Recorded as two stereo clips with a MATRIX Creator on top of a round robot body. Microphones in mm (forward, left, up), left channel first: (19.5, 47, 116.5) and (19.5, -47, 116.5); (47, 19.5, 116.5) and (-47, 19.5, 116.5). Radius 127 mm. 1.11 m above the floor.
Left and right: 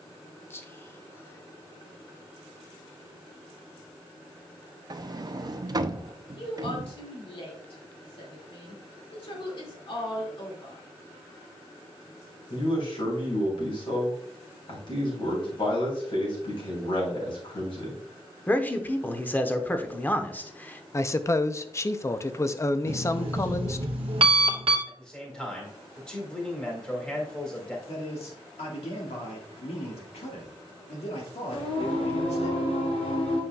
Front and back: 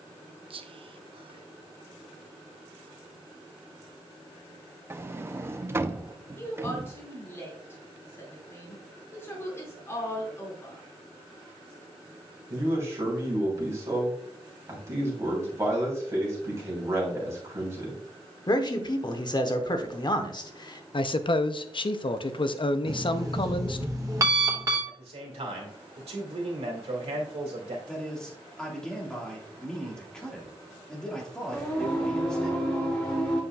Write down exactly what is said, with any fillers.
You are too late, said the queen. The trouble is all over. You assure me you will be so? At these words, Violet's face became red as crimson. Very few people, he says, are perfectly honest. I suppose she thought it was only some common... St At the same time, the two bleeding men throw handfuls of death. That is, I began by meaning to cut it, and then I thought it would be instead.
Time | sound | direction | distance
0.5 | whispering | 155° left | 0.7 m
4.9 | a sliding door | 120° right | 0.5 m
6.4 | a woman speaking | 65° left | 2 m
12.5 | a man speaking | 120° left | 3.5 m
18.5 | a man speaking | 25° left | 1.0 m
20.9 | a man speaking | 30° left | 0.6 m
22.9 | an alarm clock | 120° right | 0.9 m
24.9 | a man speaking | 170° left | 2 m
27.9 | a man speaking | 85° left | 1.9 m
31.5 | singing | 80° left | 1.0 m